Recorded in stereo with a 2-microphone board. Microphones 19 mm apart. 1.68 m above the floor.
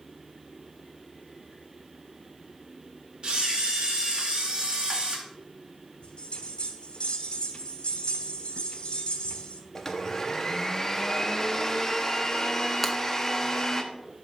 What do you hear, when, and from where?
3.2 s a camera shutter: 50° right (ahead or behind), 1.9 m
6.0 s a bell: 65° left (ahead or behind), 1.3 m
9.8 s a blender: 20° left (ahead or behind), 0.8 m
12.8 s breaking glass: centre (ahead or behind), 0.8 m